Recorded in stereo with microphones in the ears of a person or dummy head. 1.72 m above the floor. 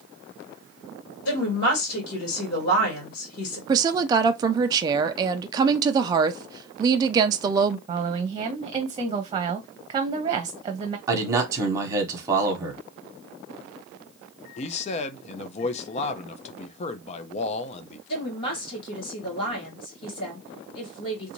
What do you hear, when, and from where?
1.2 s a woman speaking: 65° left (ahead or behind), 2 m
3.7 s a woman speaking: 25° right (ahead or behind), 0.5 m
7.9 s a woman speaking: 25° right (ahead or behind), 0.6 m
11.1 s a man speaking: 20° right (ahead or behind), 1.3 m
14.6 s a man speaking: 35° left (ahead or behind), 0.6 m
18.1 s a woman speaking: 30° left (ahead or behind), 1.7 m